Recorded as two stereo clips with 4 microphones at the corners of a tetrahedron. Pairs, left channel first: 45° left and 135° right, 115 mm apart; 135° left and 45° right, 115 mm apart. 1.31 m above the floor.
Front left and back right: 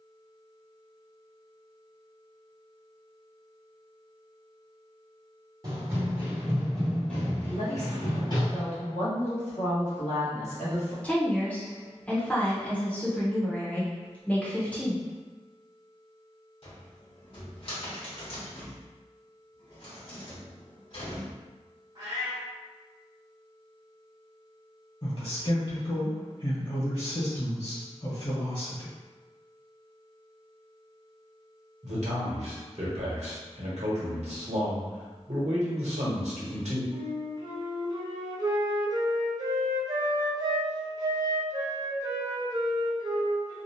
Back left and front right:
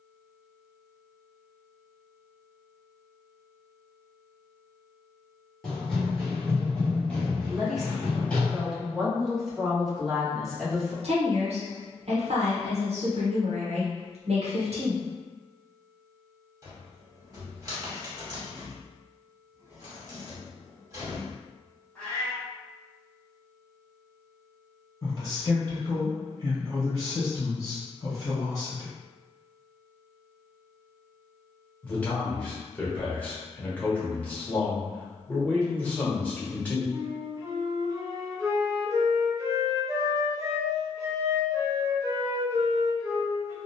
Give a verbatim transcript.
Let me see. I felt one little throb of gladness, and the th- ten years, and five as a supernumerary, make fifteen. Of the skeptical and other systems of philosophy. The Tommies, their packs and accoutrements slung, were waiting the summons to continue.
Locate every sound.
5.6 s running footsteps: 145° right, 1.4 m; by 8.5 s 55° left, 1.6 m
7.5 s a woman speaking: 40° left, 1.1 m
11.0 s a woman speaking: 35° right, 0.8 m
16.6 s a cupboard door: 10° left, 1.1 m
21.9 s a cat meowing: 150° right, 1.2 m
25.0 s a man speaking: 85° left, 1.1 m
31.8 s a man speaking: 150° right, 1.1 m
36.9 s a flute: 95° right, 0.6 m